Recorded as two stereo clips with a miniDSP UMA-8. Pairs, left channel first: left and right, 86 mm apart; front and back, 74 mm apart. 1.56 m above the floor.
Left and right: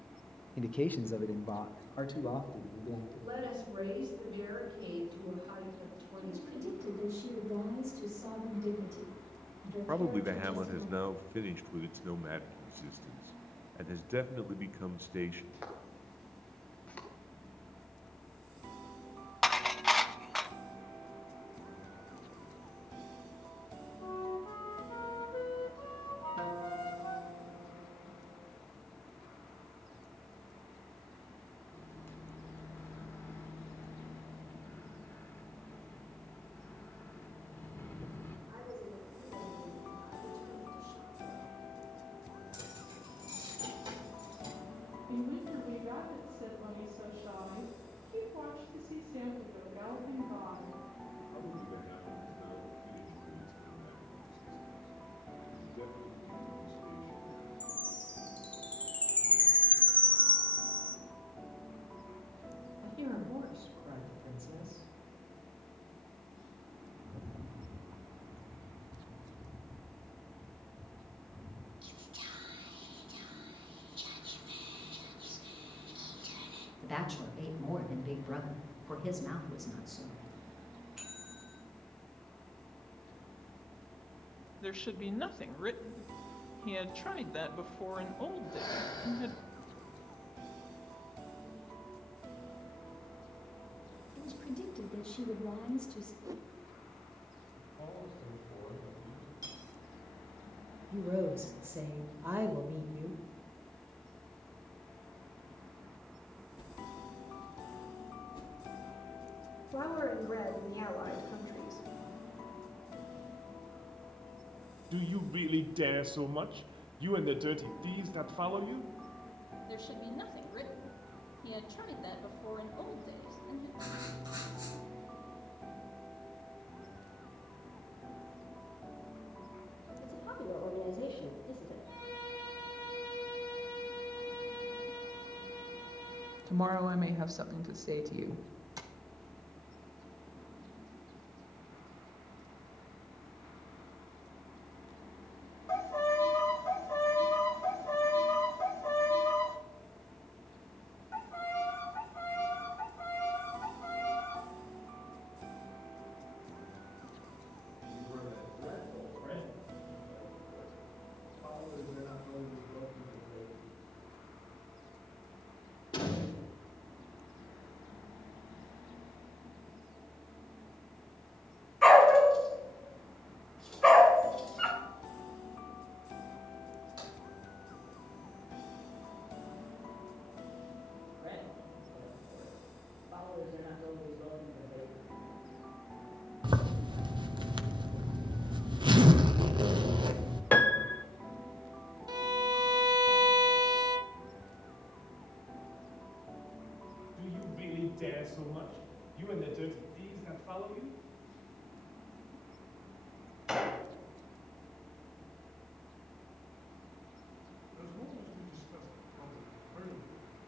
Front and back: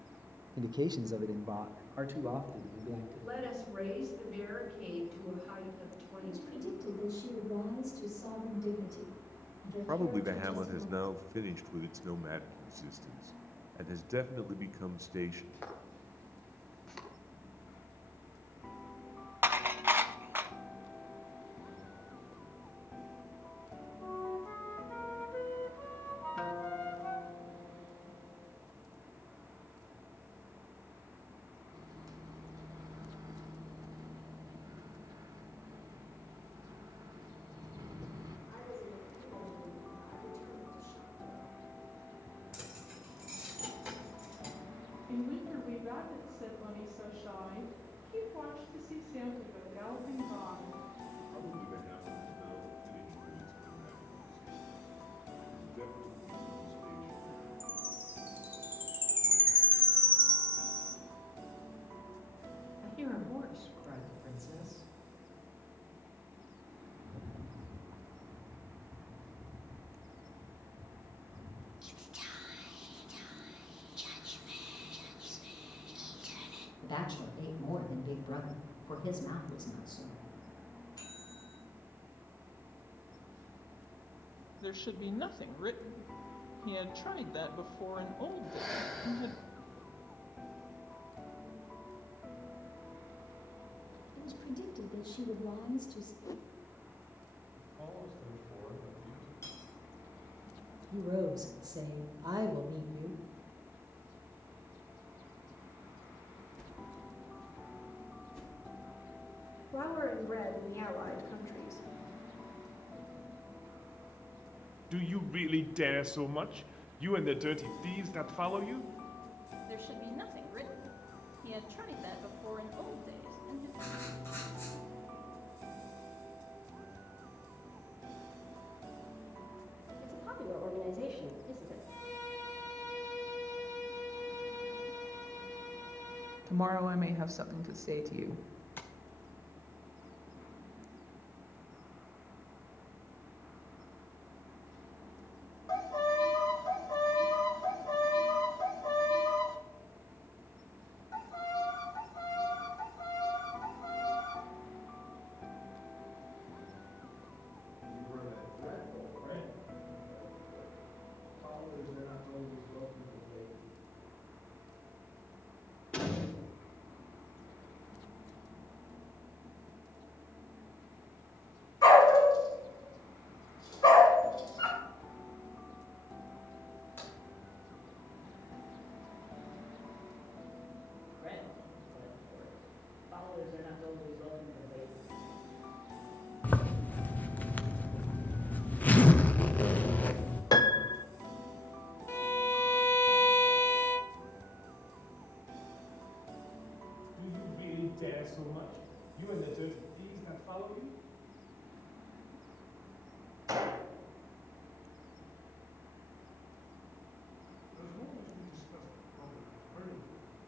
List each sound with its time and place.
0.6 s a man speaking: straight behind, 0.6 m; by 3.3 s 110° left, 2 m
3.2 s a woman speaking: 90° right, 8 m
6.2 s a woman speaking: 35° right, 8 m
9.9 s a man speaking: 145° right, 0.6 m
15.5 s footsteps: 40° right, 1.9 m; by 17.1 s 80° left, 1.6 m
19.4 s dishes clattering: 175° left, 0.5 m
24.0 s a flute: 65° left, 1.6 m
26.4 s a guitar: 80° right, 2.5 m
31.7 s a microwave: 150° left, 1.2 m
38.5 s a woman speaking: 50° right, 6.5 m
42.5 s keys jangling: 100° right, 4 m
45.1 s a woman speaking: 95° right, 3 m
51.3 s a man speaking: 80° left, 2.5 m
57.6 s a chime: 145° left, 1.4 m
62.8 s a woman speaking: 90° right, 4 m
67.0 s a rattle: 145° right, 1.0 m
71.8 s whispering: 100° right, 2 m
76.8 s a woman speaking: straight ahead, 2.5 m
81.0 s a bell: 5° right, 2.5 m
84.6 s a woman speaking: 10° left, 0.7 m
88.4 s breathing: 85° left, 2.5 m
94.2 s a woman speaking: 10° left, 2.5 m
96.2 s a whoosh: 40° right, 0.6 m
97.6 s a man speaking: 80° left, 3.5 m
99.4 s cutlery clinking: 50° right, 4 m
100.9 s a woman speaking: 150° right, 1.4 m
106.6 s a whoosh: 80° left, 3 m
109.7 s a woman speaking: 45° left, 3 m
114.9 s a man speaking: 100° right, 0.8 m
119.7 s a woman speaking: 120° left, 1.4 m
123.8 s writing: 55° right, 6.5 m
130.0 s a woman speaking: 105° left, 1.8 m
131.8 s a violin: 60° right, 6.5 m
136.5 s a woman speaking: 135° right, 0.9 m
138.8 s tapping: 55° right, 1.0 m
145.7 s a violin: 35° left, 1.7 m
151.1 s a violin: 30° left, 1.4 m
157.8 s a man speaking: 45° right, 3 m
159.2 s a man speaking: 25° left, 7 m
165.9 s a door slam: 75° left, 3 m
171.8 s a dog barking: 5° left, 2.5 m
177.0 s a crack: 60° right, 7.5 m
181.2 s a man speaking: 90° right, 3.5 m
186.4 s a zipper: 65° right, 0.7 m
190.5 s a piano: 20° left, 0.6 m
192.1 s a violin: 55° right, 0.8 m
197.2 s a man speaking: 10° right, 7.5 m
203.5 s a gunshot: 170° right, 1.6 m
207.8 s a man speaking: 35° right, 2.5 m